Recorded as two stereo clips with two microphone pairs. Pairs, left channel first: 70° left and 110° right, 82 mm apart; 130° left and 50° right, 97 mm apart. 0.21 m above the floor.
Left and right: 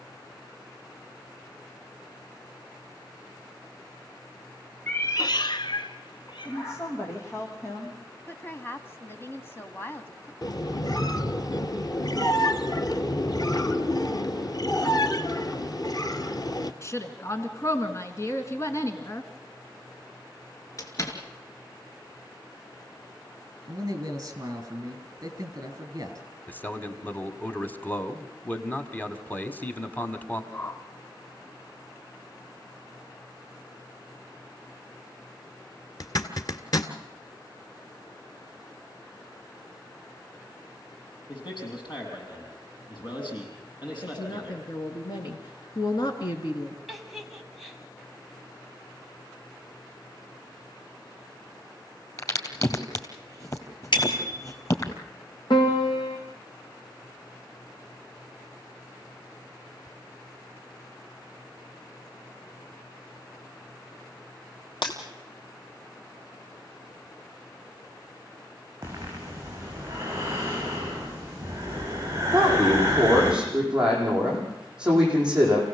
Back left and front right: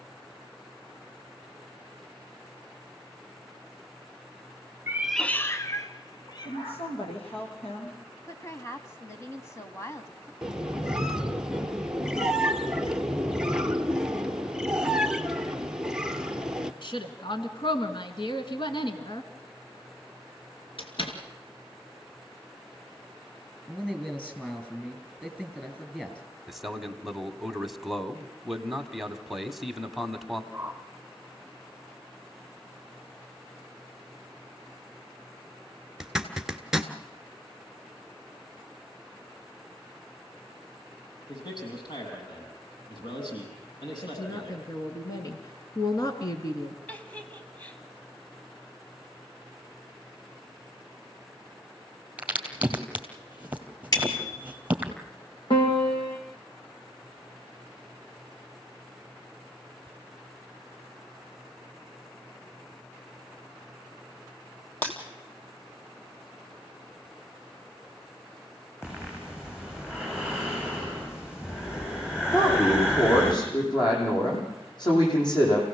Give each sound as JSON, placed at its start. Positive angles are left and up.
{"t": 4.9, "sound": "a cat meowing", "azimuth_deg": 0, "distance_m": 0.6}
{"t": 6.5, "sound": "a woman speaking", "azimuth_deg": 130, "distance_m": 7.0}
{"t": 8.3, "sound": "a woman speaking", "azimuth_deg": 105, "distance_m": 1.5}
{"t": 10.4, "sound": "a squeak", "azimuth_deg": 35, "distance_m": 1.3}
{"t": 16.8, "sound": "a woman speaking", "azimuth_deg": 120, "distance_m": 1.8}
{"t": 20.8, "sound": "a door slam", "azimuth_deg": 115, "distance_m": 2.5}
{"t": 23.7, "sound": "a man speaking", "azimuth_deg": -150, "distance_m": 3.5}
{"t": 26.5, "sound": "a man speaking", "azimuth_deg": 40, "distance_m": 1.3}
{"t": 30.5, "sound": "a whoosh", "azimuth_deg": 35, "distance_m": 2.0}
{"t": 36.0, "sound": "a zipper", "azimuth_deg": 35, "distance_m": 1.6}
{"t": 41.3, "sound": "a man speaking", "azimuth_deg": 95, "distance_m": 8.5}
{"t": 44.0, "sound": "a woman speaking", "azimuth_deg": 90, "distance_m": 3.0}
{"t": 46.9, "sound": "a giggle", "azimuth_deg": 170, "distance_m": 1.5}
{"t": 52.2, "sound": "a crack", "azimuth_deg": 25, "distance_m": 2.5}
{"t": 53.9, "sound": "a bicycle bell", "azimuth_deg": 85, "distance_m": 3.0}
{"t": 55.5, "sound": "a piano", "azimuth_deg": 105, "distance_m": 4.5}
{"t": 59.9, "sound": "whispering", "azimuth_deg": -165, "distance_m": 3.0}
{"t": 64.8, "sound": "breaking glass", "azimuth_deg": 60, "distance_m": 3.0}
{"t": 68.8, "sound": "breathing", "azimuth_deg": -160, "distance_m": 8.0}
{"t": 72.3, "sound": "a woman speaking", "azimuth_deg": 175, "distance_m": 9.0}